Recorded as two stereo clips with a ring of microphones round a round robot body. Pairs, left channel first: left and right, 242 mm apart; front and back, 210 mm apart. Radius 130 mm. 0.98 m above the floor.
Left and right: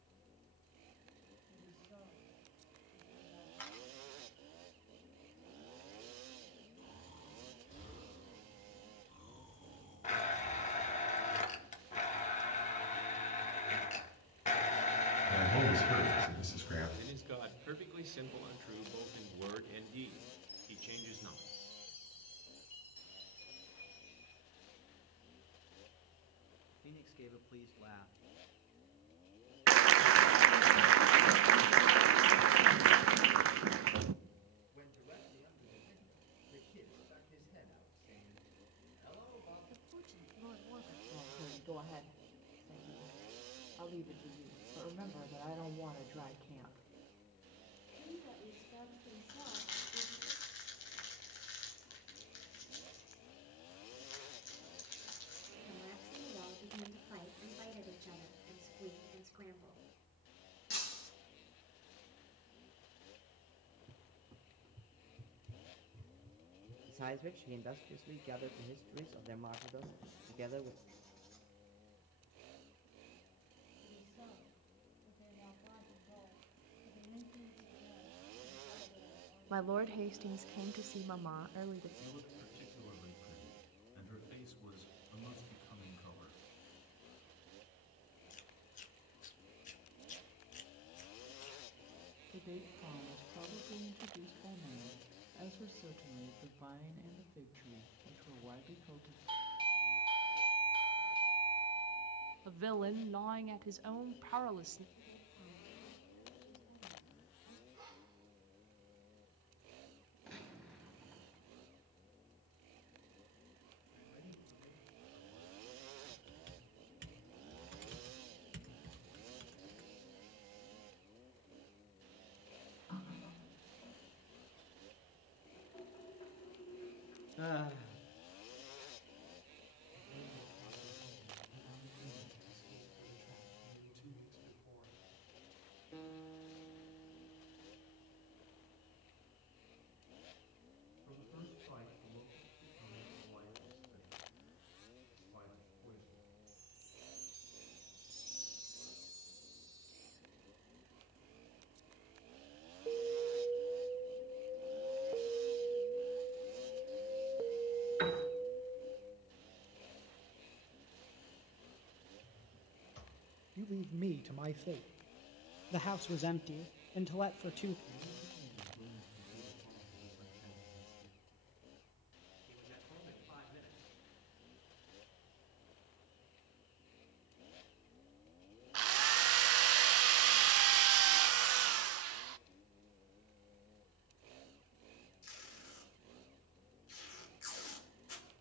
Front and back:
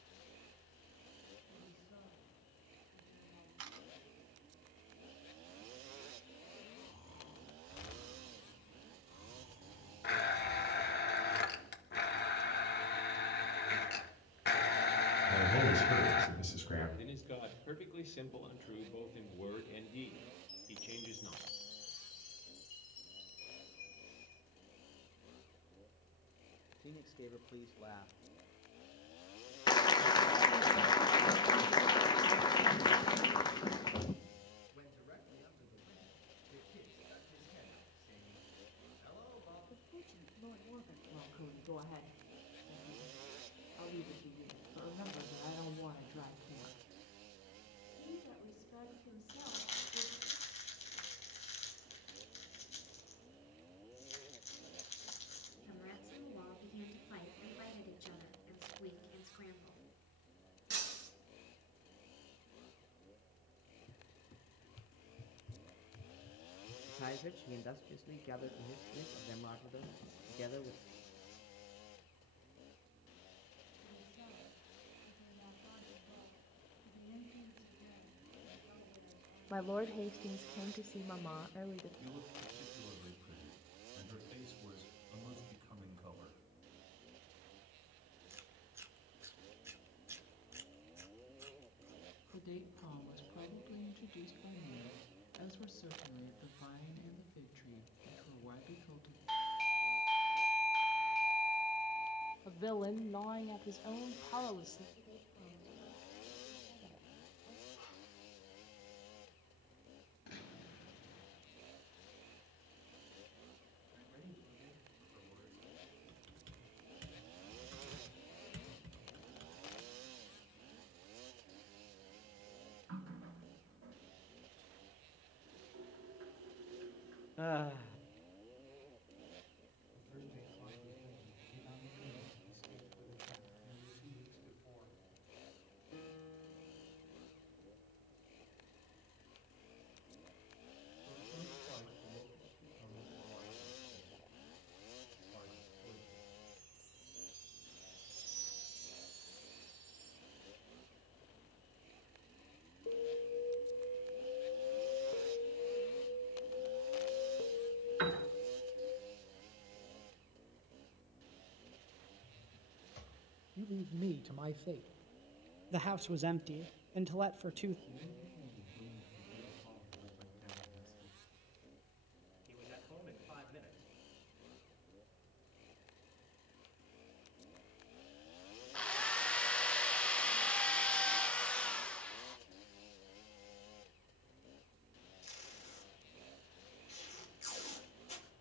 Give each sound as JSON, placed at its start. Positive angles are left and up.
{"t": 1.5, "sound": "a woman speaking", "azimuth_deg": 0, "distance_m": 6.0}
{"t": 3.6, "sound": "a camera shutter", "azimuth_deg": 170, "distance_m": 2.0}
{"t": 6.8, "sound": "snoring", "azimuth_deg": 25, "distance_m": 8.0}
{"t": 10.0, "sound": "a blender", "azimuth_deg": 30, "distance_m": 1.6}
{"t": 15.3, "sound": "a man speaking", "azimuth_deg": 55, "distance_m": 6.5}
{"t": 17.0, "sound": "a man speaking", "azimuth_deg": -60, "distance_m": 1.6}
{"t": 20.5, "sound": "a chime", "azimuth_deg": 20, "distance_m": 4.0}
{"t": 26.7, "sound": "a man speaking", "azimuth_deg": 70, "distance_m": 1.1}
{"t": 29.7, "sound": "a clap", "azimuth_deg": -70, "distance_m": 0.6}
{"t": 34.7, "sound": "a man speaking", "azimuth_deg": 30, "distance_m": 5.0}
{"t": 39.7, "sound": "a woman speaking", "azimuth_deg": -65, "distance_m": 1.4}
{"t": 41.1, "sound": "a woman speaking", "azimuth_deg": -5, "distance_m": 1.7}
{"t": 48.0, "sound": "a woman speaking", "azimuth_deg": 15, "distance_m": 3.0}
{"t": 49.3, "sound": "crumpling", "azimuth_deg": 60, "distance_m": 3.0}
{"t": 55.6, "sound": "a woman speaking", "azimuth_deg": -10, "distance_m": 4.5}
{"t": 60.7, "sound": "breaking glass", "azimuth_deg": 145, "distance_m": 5.0}
{"t": 63.9, "sound": "a cupboard door", "azimuth_deg": -25, "distance_m": 0.7}
{"t": 66.9, "sound": "a man speaking", "azimuth_deg": -35, "distance_m": 0.7}
{"t": 69.8, "sound": "writing", "azimuth_deg": 0, "distance_m": 6.0}
{"t": 73.8, "sound": "a woman speaking", "azimuth_deg": 15, "distance_m": 5.5}
{"t": 79.5, "sound": "a woman speaking", "azimuth_deg": -85, "distance_m": 0.8}
{"t": 82.0, "sound": "a man speaking", "azimuth_deg": 115, "distance_m": 5.0}
{"t": 88.3, "sound": "chewing", "azimuth_deg": 115, "distance_m": 0.6}
{"t": 92.3, "sound": "a woman speaking", "azimuth_deg": -10, "distance_m": 1.8}
{"t": 99.3, "sound": "a doorbell", "azimuth_deg": -90, "distance_m": 0.6}
{"t": 102.5, "sound": "a woman speaking", "azimuth_deg": -70, "distance_m": 0.7}
{"t": 105.0, "sound": "a woman speaking", "azimuth_deg": 65, "distance_m": 5.5}
{"t": 107.7, "sound": "breathing", "azimuth_deg": -15, "distance_m": 2.5}
{"t": 110.3, "sound": "a gunshot", "azimuth_deg": 0, "distance_m": 6.5}
{"t": 113.9, "sound": "a man speaking", "azimuth_deg": 100, "distance_m": 7.5}
{"t": 116.1, "sound": "typing on a keyboard", "azimuth_deg": -140, "distance_m": 1.9}
{"t": 122.9, "sound": "a running tap", "azimuth_deg": 160, "distance_m": 1.7}
{"t": 127.4, "sound": "laughter", "azimuth_deg": 80, "distance_m": 1.1}
{"t": 129.9, "sound": "a man speaking", "azimuth_deg": 80, "distance_m": 8.5}
{"t": 135.9, "sound": "a guitar", "azimuth_deg": 10, "distance_m": 3.5}
{"t": 141.1, "sound": "a man speaking", "azimuth_deg": 60, "distance_m": 4.5}
{"t": 146.5, "sound": "a chime", "azimuth_deg": -165, "distance_m": 3.5}
{"t": 152.9, "sound": "an alarm", "azimuth_deg": -10, "distance_m": 1.1}
{"t": 158.0, "sound": "a piano", "azimuth_deg": -145, "distance_m": 4.5}
{"t": 162.2, "sound": "a drawer", "azimuth_deg": 40, "distance_m": 2.5}
{"t": 163.6, "sound": "a man speaking", "azimuth_deg": -130, "distance_m": 0.7}
{"t": 165.7, "sound": "a man speaking", "azimuth_deg": 140, "distance_m": 0.6}
{"t": 167.9, "sound": "a man speaking", "azimuth_deg": 85, "distance_m": 8.0}
{"t": 172.5, "sound": "a man speaking", "azimuth_deg": 90, "distance_m": 9.0}
{"t": 178.7, "sound": "a drill", "azimuth_deg": -85, "distance_m": 0.5}
{"t": 185.2, "sound": "tape being pulled", "azimuth_deg": 60, "distance_m": 4.0}